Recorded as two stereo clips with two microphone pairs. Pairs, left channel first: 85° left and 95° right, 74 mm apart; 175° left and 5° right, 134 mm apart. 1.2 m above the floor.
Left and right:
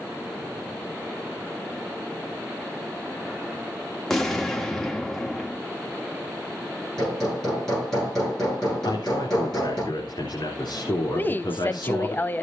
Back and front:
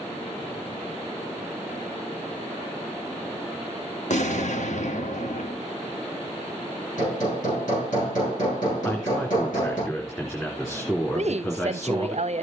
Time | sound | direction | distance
4.1 | an explosion | 165° left | 1.3 m
7.0 | hammering | 165° left | 8.5 m
8.8 | a man speaking | 105° left | 3.5 m
11.2 | a woman speaking | 25° left | 0.5 m